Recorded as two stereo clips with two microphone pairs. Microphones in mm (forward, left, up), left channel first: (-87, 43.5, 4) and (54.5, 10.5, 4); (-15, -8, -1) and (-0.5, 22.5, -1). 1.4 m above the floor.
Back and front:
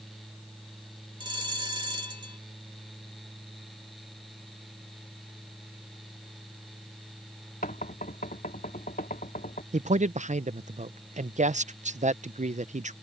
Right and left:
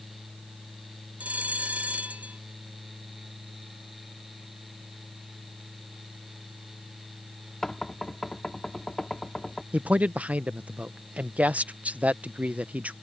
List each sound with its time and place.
1.2 s a bell: 40° left
7.6 s knocking: 170° left
9.7 s a man speaking: 25° left